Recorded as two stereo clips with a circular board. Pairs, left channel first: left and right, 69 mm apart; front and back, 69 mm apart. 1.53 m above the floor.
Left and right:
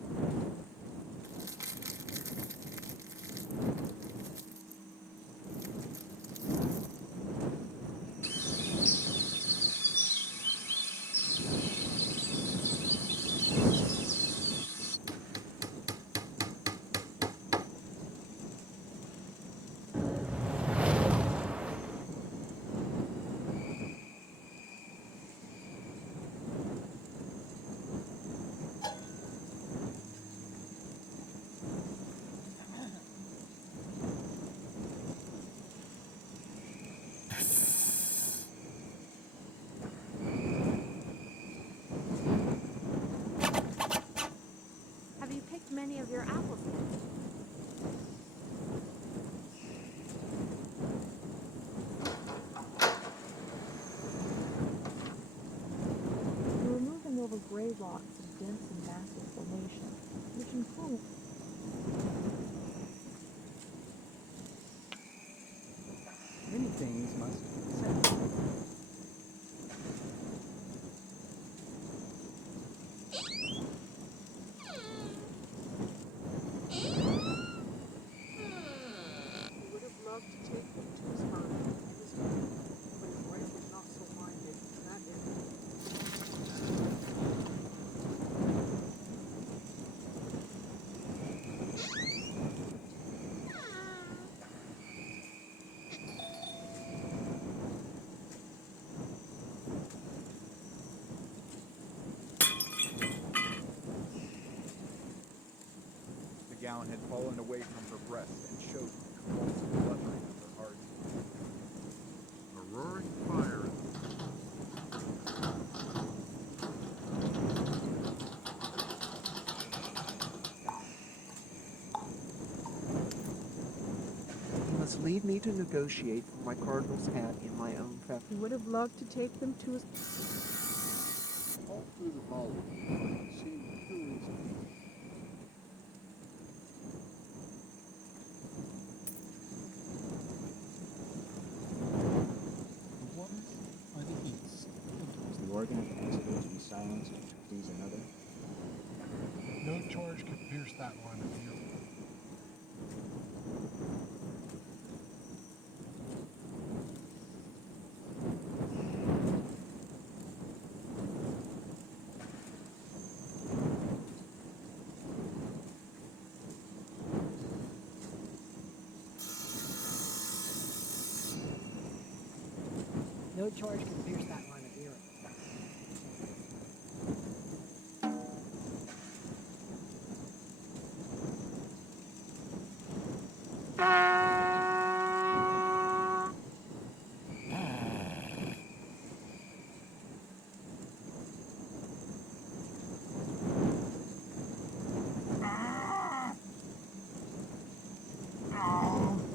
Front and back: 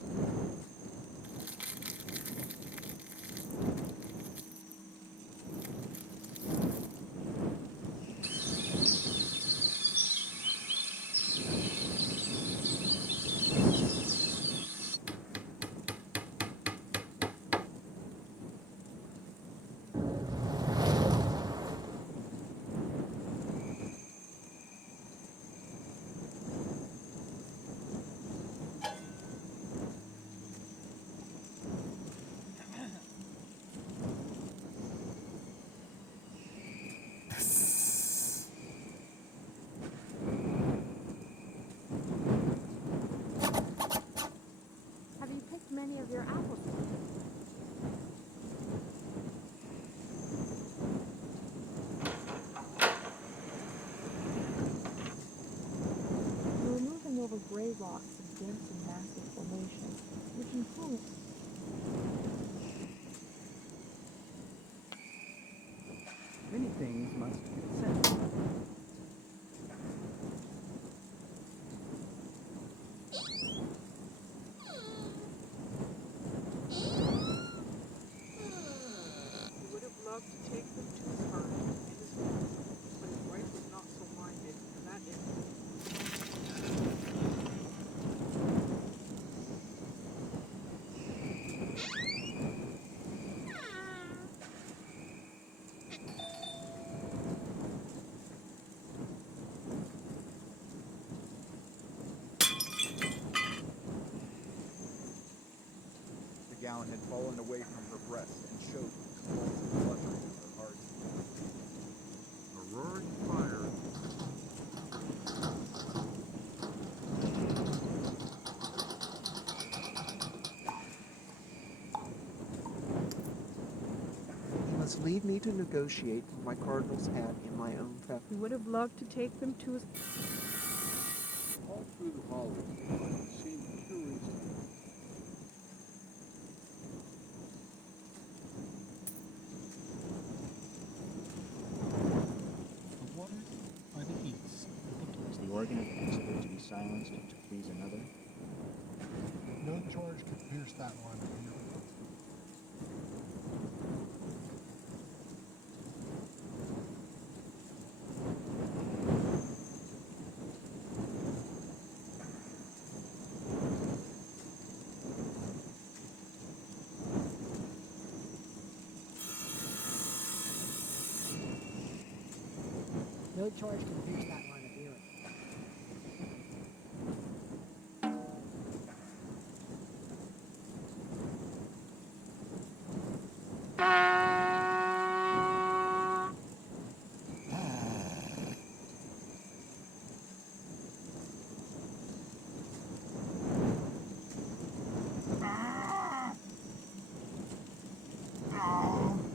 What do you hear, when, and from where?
1.2 s crumpling: 115° right
8.2 s a bird: 130° left
15.1 s hammering: 110° right
19.9 s a whoosh: 160° right
28.8 s a bell: 85° left
32.5 s a cough: 75° left
37.3 s a hiss: 30° left
43.4 s a zipper: 170° right
45.2 s a woman speaking: 15° left
52.0 s a sliding door: 115° left
56.6 s a woman speaking: 135° left
64.9 s tapping: 5° right
66.5 s a man speaking: 125° left
68.0 s a snare drum: 35° left
73.1 s a squeak: 175° right
79.6 s a woman speaking: 70° left
85.8 s crumpling: 95° right
91.8 s a squeak: 80° left
96.1 s a doorbell: 80° left
102.4 s dishes clattering: 105° left
106.5 s a man speaking: 35° right
112.5 s a man speaking: 150° left
113.9 s a rattle: 160° left
120.7 s a running tap: 170° left
124.7 s a woman speaking: 35° right
128.3 s a woman speaking: 65° left
129.9 s sawing: 120° left
131.7 s a man speaking: 65° left
139.1 s a dropped coin: 50° left
143.0 s a man speaking: 105° left
145.3 s a man speaking: 70° right
149.6 s a man speaking: 170° right
169.2 s sawing: 60° left
173.3 s a man speaking: 155° left
178.0 s a snare drum: 115° right
183.8 s a trumpet: 115° right
187.5 s a drill: 150° left
195.4 s a shout: 135° left